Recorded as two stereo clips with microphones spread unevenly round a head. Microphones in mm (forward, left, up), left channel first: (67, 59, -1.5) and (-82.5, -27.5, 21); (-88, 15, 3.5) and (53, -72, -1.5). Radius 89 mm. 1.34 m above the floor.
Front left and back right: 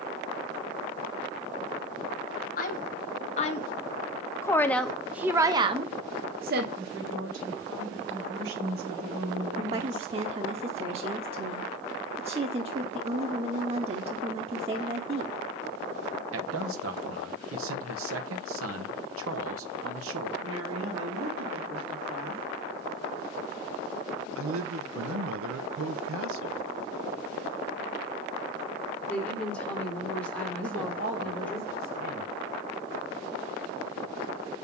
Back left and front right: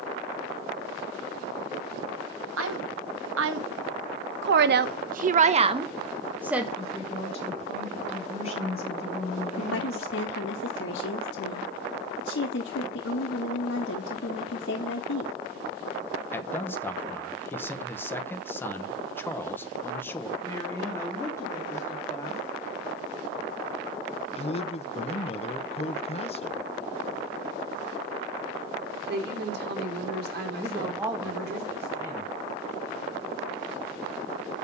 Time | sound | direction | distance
2.6 | a woman speaking | 20° right | 1.8 m
6.8 | a woman speaking | 160° right | 4.5 m
9.6 | a woman speaking | 150° left | 1.0 m
16.3 | a man speaking | 135° right | 1.1 m
20.4 | a woman speaking | 140° right | 2.5 m
24.4 | a man speaking | 155° right | 0.6 m
29.1 | a woman speaking | 55° right | 4 m
30.6 | a man speaking | 110° right | 1.9 m